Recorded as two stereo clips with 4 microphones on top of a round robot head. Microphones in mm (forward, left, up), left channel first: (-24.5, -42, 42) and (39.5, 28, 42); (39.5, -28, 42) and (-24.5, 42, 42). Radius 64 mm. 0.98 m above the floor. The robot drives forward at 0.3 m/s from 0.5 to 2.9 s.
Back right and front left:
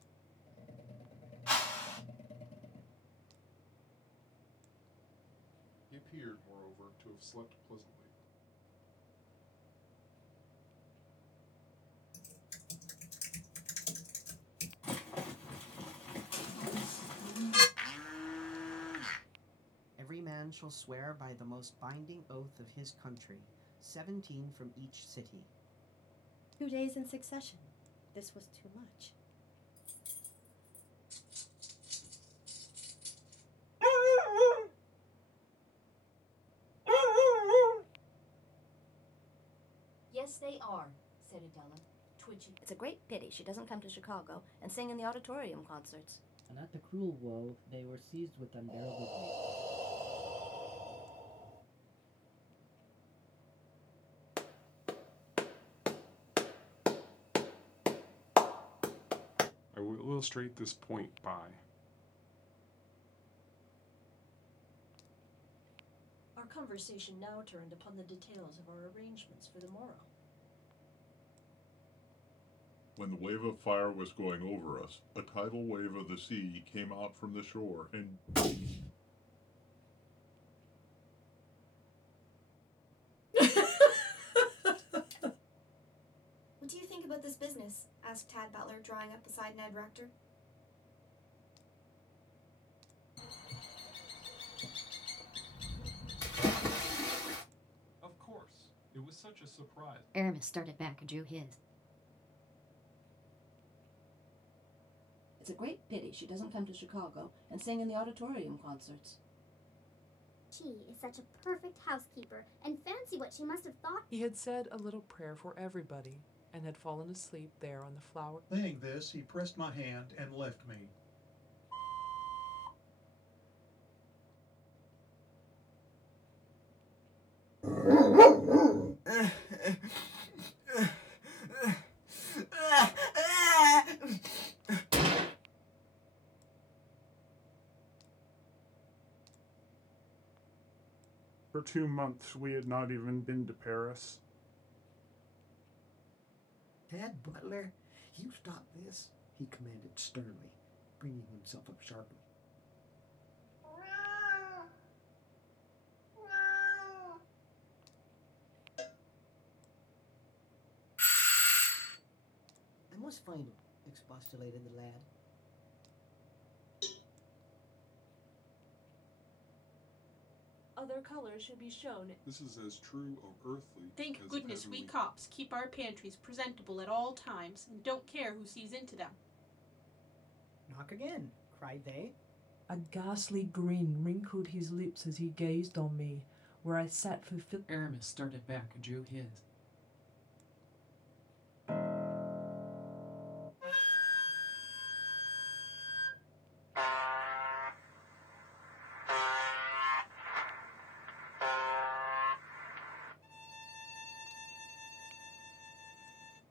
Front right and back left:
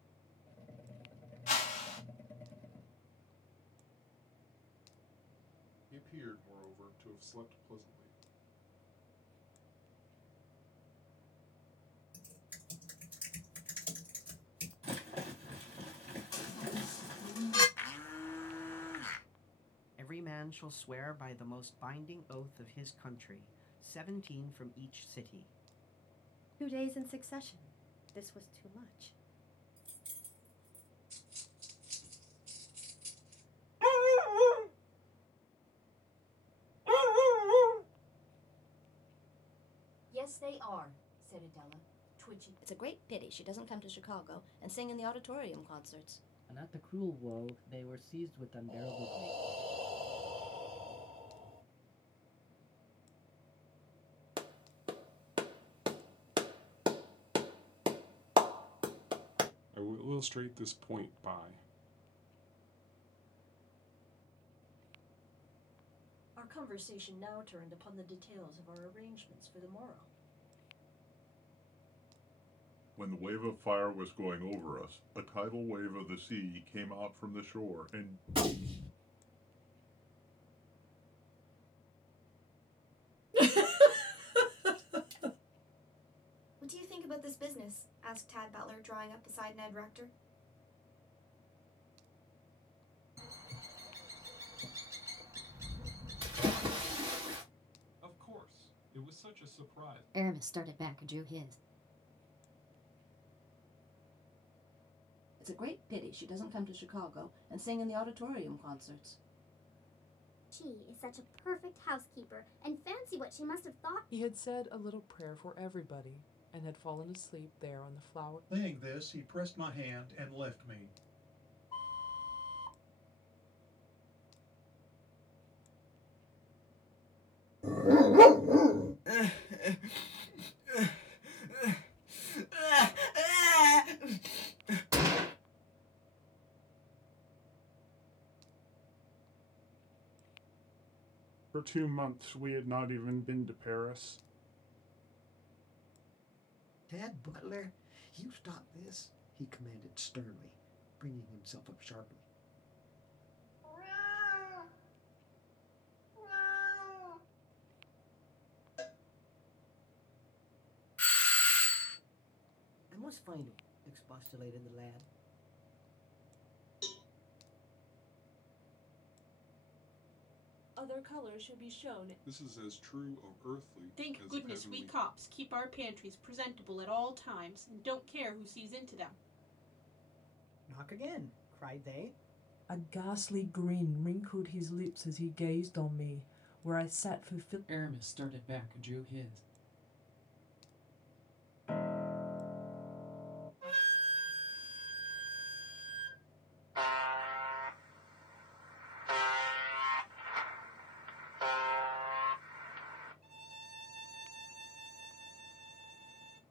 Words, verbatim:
He appeared, moreover, to have slept pleasantly. Every man shall swear by the most binding oath of his country, seventeen from each city. Two days in succession. This was too much. Yes, they are, said Adela, twitching. It's a great pity she doesn't come to Chicago and sing in the auditorium concerts. And at the cruel woe, they were seized with unbearable grief. I will illustrate this point by our conversation now turned upon the details of our arrangements for the morrow. When the wave of fire was going over us, a tidal wave of the sea came out from the shore and... What do you think about this business? Asked Tad Butler, drawing up beside Ned Rector. Of course. It was such a surprise. Aramis started back and drew his. It's a great pity she doesn't come to Chicago and sing in the auditorium concerts. She is such a perfect housekeeper, and fancy what she must have thought. He had said a little prayer for everybody, and had fallen asleep there on the flower. Saying this, he pressed my hand and left me. For two months, we had not even been to Paris. Tad Butler, you stop this, he commanded sternly, bringing himself up sharply. I must find him, expostulated the lad. Other colors should be shown. This is as true of earthly Thank as goodness heavenly. We cops keep our pantries presentable at all times and don't care who sees into them. Knock again, cried they. A ghastly grin wrinkled his lips as he gazed on me, where I sat for fil- Aramis started back and drew his.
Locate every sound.
1.5 s a whoosh: 55° right, 0.8 m; by 2.0 s 70° right, 0.7 m
5.9 s a man speaking: 165° right, 1.6 m
12.1 s typing on a keyboard: 150° right, 1.6 m
14.8 s a rattle: 150° left, 2.0 m
16.3 s a chime: 105° right, 1.0 m
17.8 s a blender: 65° right, 0.6 m
20.0 s a man speaking: 20° left, 0.6 m
26.6 s a woman speaking: 120° right, 0.7 m
29.8 s keys jangling: 175° left, 0.9 m
31.1 s a dropped coin: 150° left, 1.7 m
33.8 s a dog barking: 100° left, 1.3 m
40.1 s a woman speaking: 160° right, 1.6 m
42.6 s a woman speaking: 60° right, 0.6 m
46.5 s a man speaking: 50° left, 0.5 m
48.7 s breathing: 110° left, 1.1 m
54.4 s a clap: 150° left, 0.8 m
59.7 s a man speaking: 150° left, 0.5 m
66.4 s a woman speaking: 155° right, 1.4 m
73.0 s a man speaking: 160° right, 0.8 m
78.3 s a gunshot: 150° left, 1.8 m
83.3 s a giggle: 175° left, 0.9 m
86.6 s a woman speaking: 145° right, 1.6 m
93.2 s a bird: 165° right, 0.8 m
96.2 s a splash: 165° left, 1.5 m
98.0 s a man speaking: 135° left, 1.5 m
100.1 s a woman speaking: 120° left, 0.7 m
105.4 s a woman speaking: 75° left, 1.0 m
110.5 s a woman speaking: 95° right, 1.0 m
114.1 s a woman speaking: 45° right, 0.5 m
118.5 s a man speaking: 170° left, 1.6 m
121.7 s a flute: 80° right, 0.8 m
127.6 s a dog barking: 125° left, 1.2 m
129.1 s crying: 70° right, 0.7 m
134.9 s a gunshot: 80° left, 0.6 m
141.5 s a man speaking: 110° left, 0.6 m
146.9 s a man speaking: 110° right, 0.9 m
153.6 s a cat meowing: 105° right, 0.9 m
158.8 s a cowbell: 115° right, 0.5 m
161.0 s a doorbell: 100° right, 0.8 m
162.9 s a man speaking: 165° right, 1.0 m
164.2 s a ringtone: 175° left, 0.9 m
166.8 s a cowbell: 135° right, 1.2 m
170.8 s a woman speaking: 125° left, 1.2 m
172.2 s a man speaking: 150° right, 0.9 m
174.0 s a woman speaking: 140° left, 1.1 m
180.7 s a man speaking: 100° left, 0.9 m
182.7 s a woman speaking: 15° right, 0.8 m
187.7 s a woman speaking: 140° left, 1.1 m
191.7 s a piano: 15° left, 0.7 m
193.6 s a flute: 135° left, 1.6 m
196.8 s a buzzer: 105° left, 1.1 m
203.2 s a violin: 160° left, 1.7 m